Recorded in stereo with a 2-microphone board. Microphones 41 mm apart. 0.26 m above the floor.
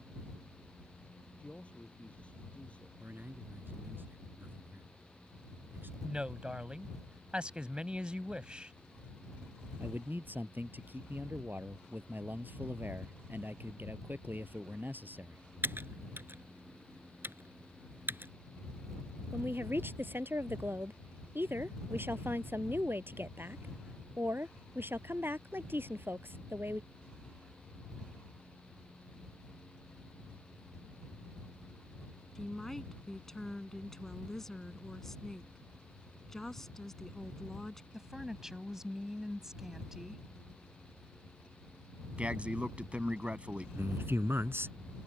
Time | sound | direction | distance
1.4 | a man speaking | 30° left (ahead or behind) | ?
3.0 | a man speaking | 50° right (ahead or behind) | ?
6.0 | a woman speaking | 25° right (ahead or behind) | ?
9.8 | a man speaking | 50° right (ahead or behind) | ?
15.6 | typing on a keyboard | 60° right (ahead or behind) | ?
19.3 | a woman speaking | 60° right (ahead or behind) | ?
32.4 | a woman speaking | 10° left (ahead or behind) | ?
37.9 | a woman speaking | 10° right (ahead or behind) | ?
42.2 | a man speaking | 30° right (ahead or behind) | ?
43.8 | a man speaking | 65° right (ahead or behind) | ?